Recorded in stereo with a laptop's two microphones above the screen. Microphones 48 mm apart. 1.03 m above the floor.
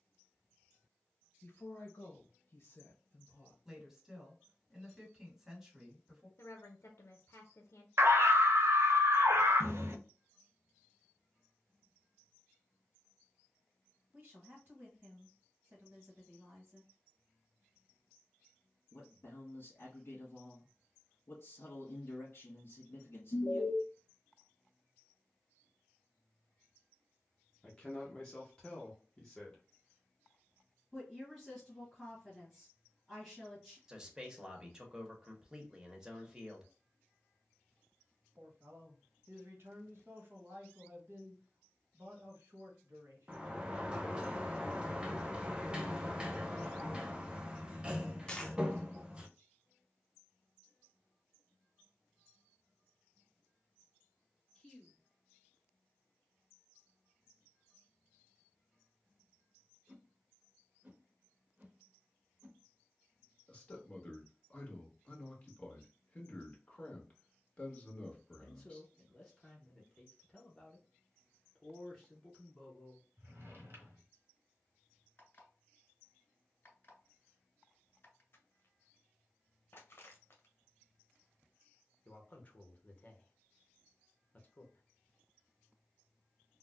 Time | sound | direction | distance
1.4 | a woman speaking | 40° left (ahead or behind) | 1.1 m
3.6 | a woman speaking | 5° right (ahead or behind) | 1.9 m
6.4 | a woman speaking | 60° left (ahead or behind) | 0.6 m
8.0 | a scream | 60° right (ahead or behind) | 0.6 m
14.1 | a woman speaking | 45° right (ahead or behind) | 1.2 m
18.9 | a man speaking | 45° left (ahead or behind) | 1.5 m
23.3 | an alarm | 55° left (ahead or behind) | 1.0 m
27.6 | a man speaking | 15° left (ahead or behind) | 0.9 m
30.9 | a woman speaking | 5° left (ahead or behind) | 1.2 m
33.9 | a man speaking | 15° right (ahead or behind) | 1.3 m
38.4 | a man speaking | 55° right (ahead or behind) | 1.2 m
43.3 | a sliding door | 20° right (ahead or behind) | 0.5 m
48.3 | a dropped coin | 20° left (ahead or behind) | 0.7 m
54.5 | a woman speaking | 10° left (ahead or behind) | 1.4 m
59.9 | a whoosh | 30° right (ahead or behind) | 0.8 m
63.5 | a man speaking | 20° left (ahead or behind) | 1.4 m
68.4 | a man speaking | 5° left (ahead or behind) | 0.7 m
73.2 | a drawer | 55° right (ahead or behind) | 1.2 m
75.2 | an alarm clock | 40° left (ahead or behind) | 1.9 m
78.3 | crushing | 50° left (ahead or behind) | 0.7 m
82.0 | a man speaking | 30° left (ahead or behind) | 1.0 m